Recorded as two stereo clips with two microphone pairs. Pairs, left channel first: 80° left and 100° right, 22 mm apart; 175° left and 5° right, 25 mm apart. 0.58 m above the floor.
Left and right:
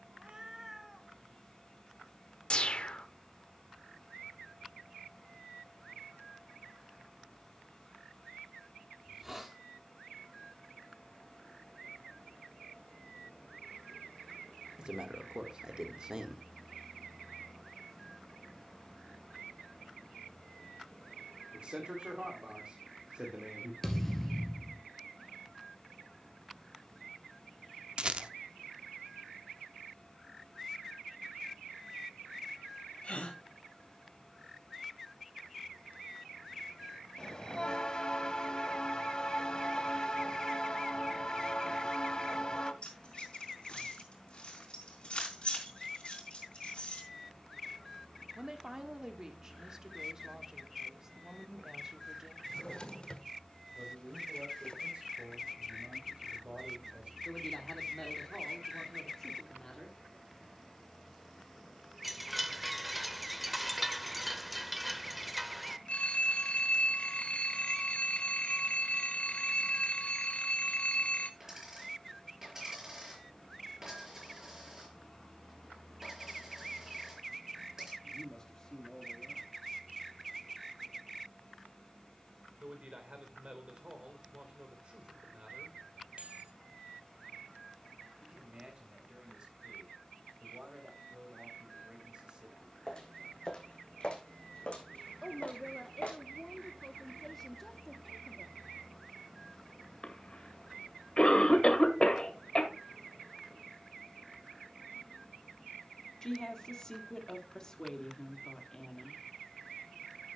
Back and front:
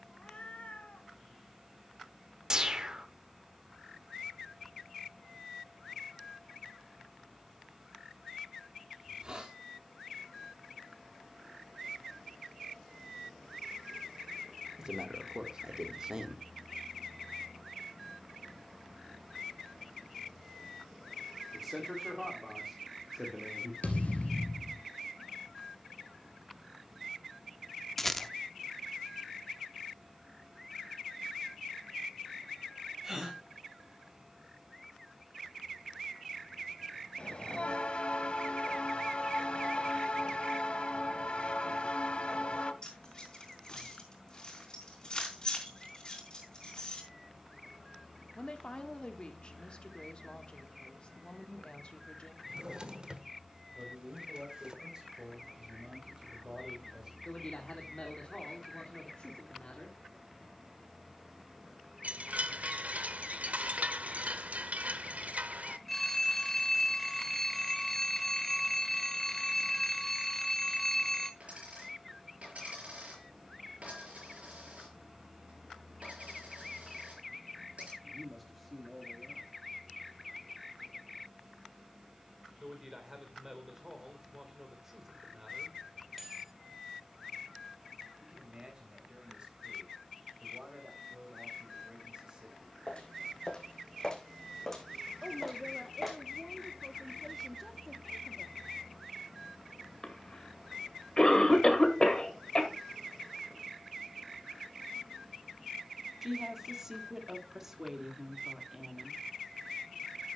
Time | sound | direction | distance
0.1 | a cat meowing | 130° right | 0.8 m
2.5 | a whoosh | 50° left | 0.8 m
9.0 | a hiss | 30° right | 1.6 m
14.8 | a man speaking | 60° right | 1.5 m
21.5 | a man speaking | 85° right | 1.7 m
23.8 | a thud | 160° left | 2.5 m
28.0 | a rattle | 115° right | 0.7 m
33.0 | a gasp | 60° left | 2.5 m
37.2 | a bell | 135° left | 1.1 m
42.8 | keys jangling | 115° left | 3.5 m
48.4 | a woman speaking | 160° right | 1.3 m
52.5 | a drawer | 40° left | 1.2 m
53.8 | a man speaking | 70° right | 3 m
57.2 | a man speaking | 145° left | 1.8 m
62.0 | a chime | 15° right | 0.7 m
65.9 | a phone ringing | 90° left | 1.4 m
71.4 | a dropped coin | 35° right | 6.5 m
78.0 | a man speaking | 80° left | 1.2 m
82.6 | a man speaking | 80° right | 2.5 m
86.2 | a bell | 95° right | 1.6 m
88.2 | a man speaking | 60° right | 3 m
92.9 | footsteps | 130° left | 2.5 m
95.2 | a woman speaking | 100° left | 0.9 m
100.0 | a cough | 115° left | 2 m
106.2 | a woman speaking | 50° left | 1.5 m